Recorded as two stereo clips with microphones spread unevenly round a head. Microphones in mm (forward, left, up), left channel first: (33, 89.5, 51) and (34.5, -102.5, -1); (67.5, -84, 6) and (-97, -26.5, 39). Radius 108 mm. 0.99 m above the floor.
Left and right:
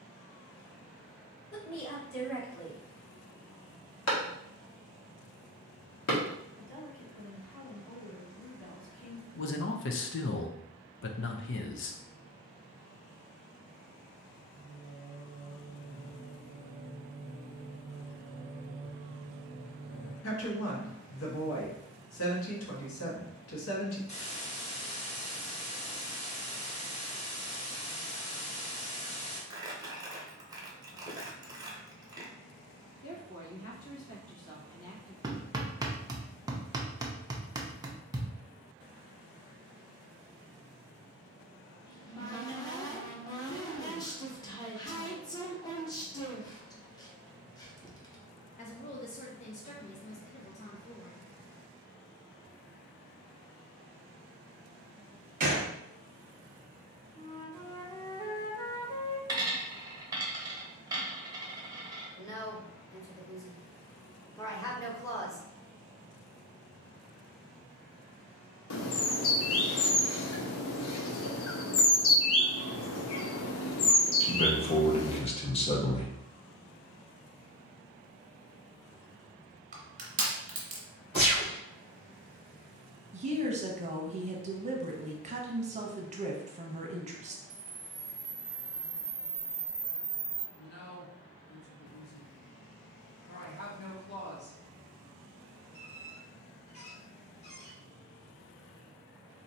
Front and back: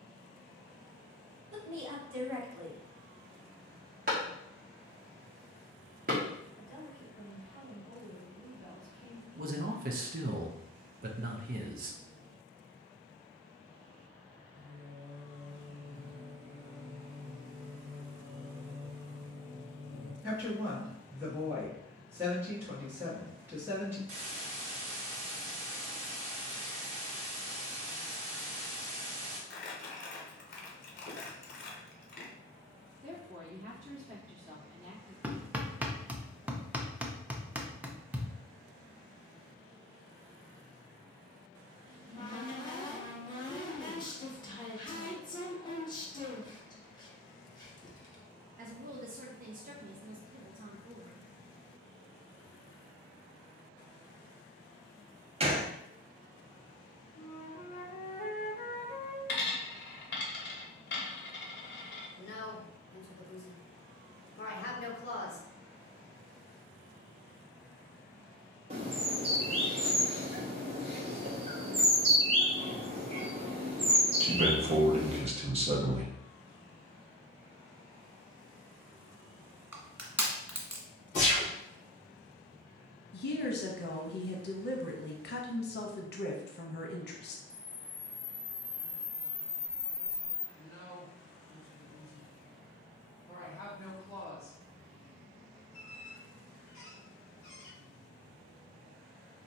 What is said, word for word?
Look me up directly. Was in office still, but not his. Chapter one, The Boy, seventeen twenty-seven to seventeen... Therefore, you have to respect yourself and act accordingly. As a rule, this sort of thing struck me as the most pitiful tomfoolery. No, answered the bosom, for I have no claws. She bent forward and kissed him suddenly. Years ago, he had deliberately cut himself adrift from her interest. No, for I have no claws.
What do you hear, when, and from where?
1.5 s a woman speaking: 140° left, 1.4 m
4.1 s a clap: 105° left, 1.2 m
6.6 s a woman speaking: 40° left, 2 m
9.3 s a man speaking: 120° left, 0.6 m
14.5 s singing: 70° left, 1.8 m
20.2 s a woman speaking: 80° left, 1.3 m
24.1 s a hiss: 155° left, 1.0 m
29.5 s crumpling: 10° right, 0.9 m
33.0 s a woman speaking: 105° left, 1.2 m
35.2 s hammering: 105° right, 0.6 m
41.9 s a cupboard door: 10° left, 0.9 m
48.6 s a woman speaking: 145° left, 0.5 m
55.4 s a gunshot: 140° right, 0.9 m
57.2 s a flute: 10° left, 0.8 m
59.3 s a dropped coin: 10° right, 1.0 m
62.2 s a woman speaking: 15° left, 1.2 m
68.7 s a bird: 100° left, 0.5 m
74.2 s a man speaking: 145° left, 0.7 m
79.7 s crushing: 115° right, 1.4 m
81.1 s a gunshot: 30° left, 2 m
83.1 s a woman speaking: 40° right, 0.8 m
87.5 s a camera shutter: 55° right, 0.6 m
90.6 s a woman speaking: 50° left, 0.9 m
95.7 s a squeak: 40° left, 1.4 m